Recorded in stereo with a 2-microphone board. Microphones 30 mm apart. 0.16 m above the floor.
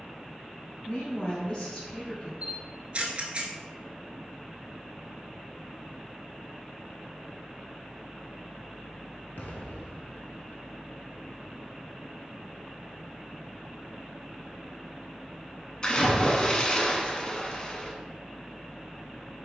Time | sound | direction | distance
0.8 | a woman speaking | 35° left (ahead or behind) | 1.8 m
2.4 | a camera shutter | 40° right (ahead or behind) | 0.9 m
9.4 | an explosion | 70° left (ahead or behind) | 0.9 m
15.8 | a splash | 30° left (ahead or behind) | 0.7 m